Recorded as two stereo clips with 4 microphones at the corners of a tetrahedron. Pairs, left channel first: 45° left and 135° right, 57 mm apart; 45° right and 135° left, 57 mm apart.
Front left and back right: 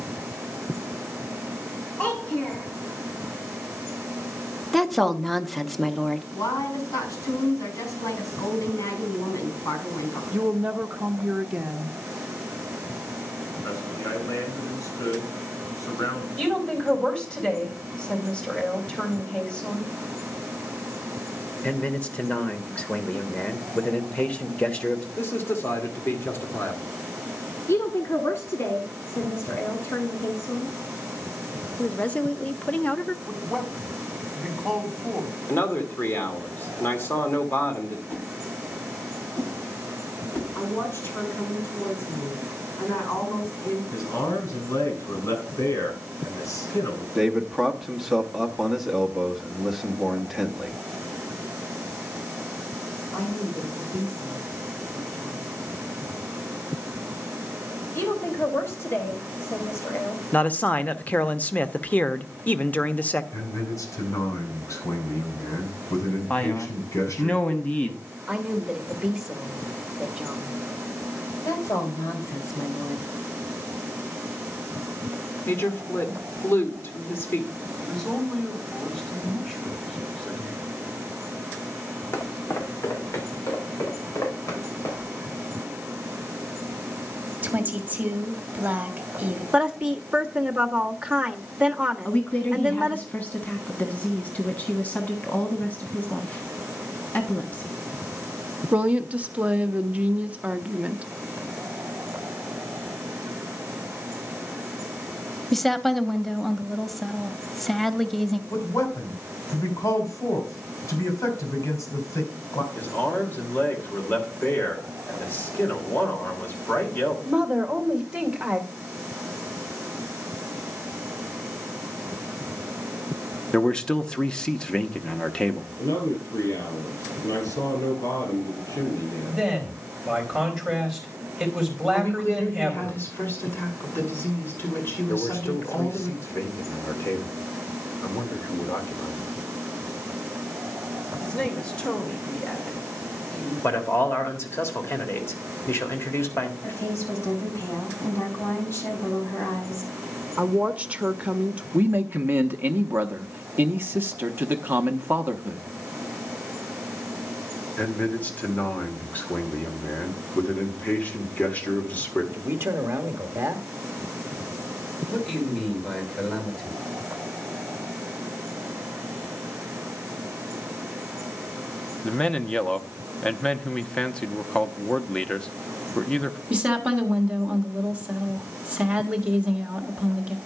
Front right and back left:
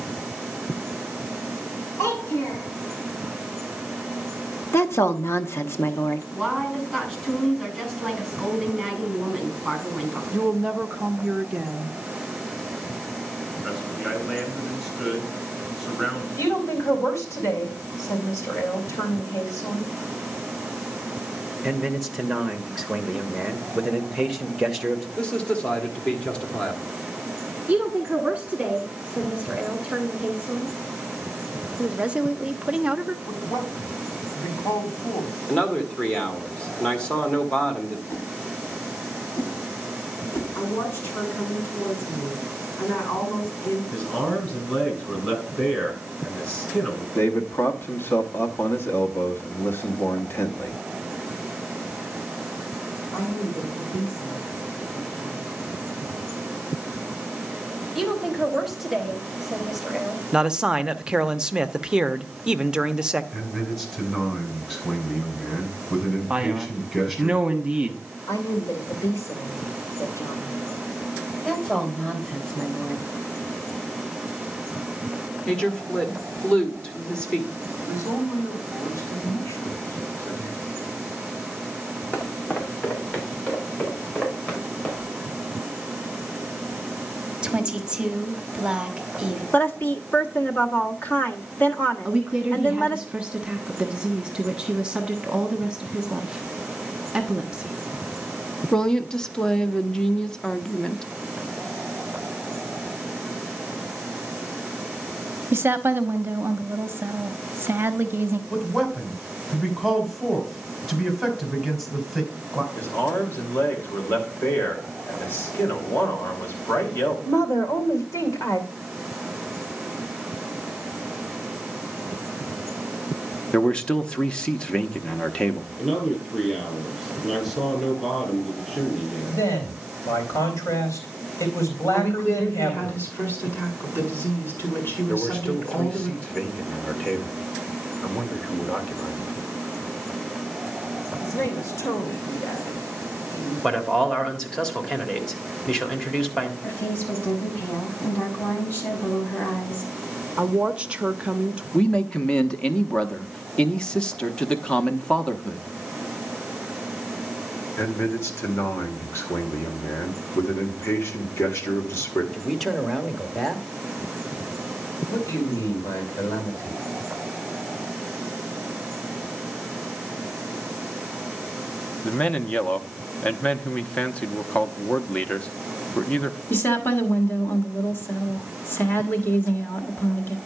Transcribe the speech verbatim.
That's all nonsense, my lord. Why, the Scotch tombs are just like a scolding, nagging woman, Parker Winthrop. You will never come here again. Presently I landed and stood, surrounded. You don't think her worse today, said Mister Ale, turning hastily. Ten minutes to nine, exclaimed the young man, with an impatient gesture of... This is decided to be justifiable. You don't think her worse today, said Mister Ale, turning hastily. He was resolutely putting out of her... What? Been called for. Another three hours, and I saw no bottom to... I watched her coming towards me, and I almost... His arms and legs were left bare, and the skin of... David propped himself up on his elbows and listened more intently. I knew that it would be so. You don't think her worse today, said Mister Ale. Not a sign of Carolyn Smith appeared, even during the second. Ten minutes to nine, exclaimed the young man, with an impatient I, uh, gesture. No, indeed. I knew that it would be so, said John. That's all nonsense, my lord. Major Flint flew to his feet. It's only a first mushroom. Twenty-two black eagles. Let us be first and above all kind, then honest. A week later, and he then had let his us first attack of the disease to which he was subject all the rest of his life. Epilepsy. Brilliant display of ingenious argument. He sat by the window on the little cell, sadly gazing. What weapon could be called forth to be effective against the thick glass? His arms and legs were left bare, and the skin of one arm was bright yellow. Mother, only think I... There were still three seats vacant on our table. Another three hours, and I saw no bottom to the chimney yet. Then, by contrast, it was blacker than ever. He had his first attack of the disease to which he was subject. There were still three seats vacant on our table. I wondered who would occupy them. His name is Tony, he added. But of all our unsuccessful candidates, we shall introduce by... Her face was deadly pale, and dark lines showed below her eyes. I watched her coming... To we may commend any brother, any sister to the common fatherhood. Ten minutes to nine, exclaimed the young man, with an impatient gesture of despair. Did we turn around and go back? What do you mean by calamity? The men in yellow, and men whom he fancied were called ward leaders, were either... He sat by the window on the little cell, sadly gazing out upon the gate.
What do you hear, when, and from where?
2.0 s a child speaking: straight ahead, 3.5 m
4.7 s a woman speaking: 45° right, 0.7 m
6.3 s a woman speaking: 35° left, 4.5 m
10.3 s a woman speaking: 155° right, 0.6 m
13.6 s a man speaking: 40° left, 4 m
16.4 s a woman speaking: 25° right, 3.5 m
21.6 s a man speaking: 60° left, 0.9 m
25.2 s a man speaking: 20° left, 1.6 m
27.7 s a woman speaking: 65° left, 1.3 m
31.8 s a woman speaking: 90° left, 0.6 m
33.2 s a man speaking: 45° right, 3 m
35.5 s a man speaking: 20° left, 1.7 m
38.1 s a whoosh: 5° right, 2.5 m
40.5 s a woman speaking: straight ahead, 5.5 m
43.9 s a man speaking: 25° left, 5.5 m
47.1 s a man speaking: 55° right, 1.2 m
53.1 s a woman speaking: 5° left, 3 m
58.0 s a woman speaking: 50° left, 1.3 m
60.3 s a man speaking: 75° left, 0.5 m
63.3 s a man speaking: 40° left, 3 m
66.3 s a man speaking: 85° left, 1.0 m
68.3 s a woman speaking: 60° right, 2 m
71.4 s a woman speaking: 30° left, 2.5 m
75.5 s a woman speaking: 25° left, 1.3 m
77.8 s a man speaking: 35° right, 3.5 m
82.1 s footsteps: 10° left, 1.8 m; by 85.1 s 25° left, 6.5 m
87.4 s a woman speaking: 160° right, 1.2 m
89.5 s a woman speaking: 75° right, 1.1 m
92.0 s a woman speaking: 75° left, 1.3 m
98.7 s a woman speaking: 110° right, 0.6 m
105.5 s a woman speaking: 135° left, 0.6 m
108.5 s a man speaking: 40° left, 2 m
112.8 s a man speaking: 5° right, 3 m
117.2 s a woman speaking: 65° right, 1.9 m
123.5 s a man speaking: 5° right, 0.7 m
125.8 s a man speaking: 40° left, 7 m
129.3 s a man speaking: 50° right, 3.5 m
131.9 s a woman speaking: straight ahead, 5 m
135.1 s a man speaking: 25° left, 2 m
141.2 s a woman speaking: 25° right, 3 m
143.6 s a man speaking: 30° left, 1.6 m
146.6 s a woman speaking: 10° left, 4 m
150.4 s a woman speaking: 175° right, 0.6 m
151.7 s a man speaking: 110° right, 0.7 m
157.8 s a man speaking: 10° right, 1.6 m
162.3 s a man speaking: 130° right, 1.0 m
165.1 s a man speaking: 35° right, 3 m
172.0 s a man speaking: 10° right, 0.5 m
176.5 s a woman speaking: 75° right, 1.5 m